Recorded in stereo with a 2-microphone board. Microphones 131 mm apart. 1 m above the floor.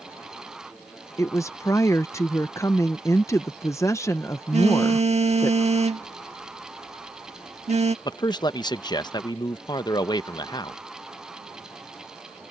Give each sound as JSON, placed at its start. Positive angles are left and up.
{"t": 1.2, "sound": "a woman speaking", "side_deg": 20}
{"t": 4.5, "sound": "a phone buzzing", "side_deg": -55}
{"t": 8.1, "sound": "a man speaking", "side_deg": 35}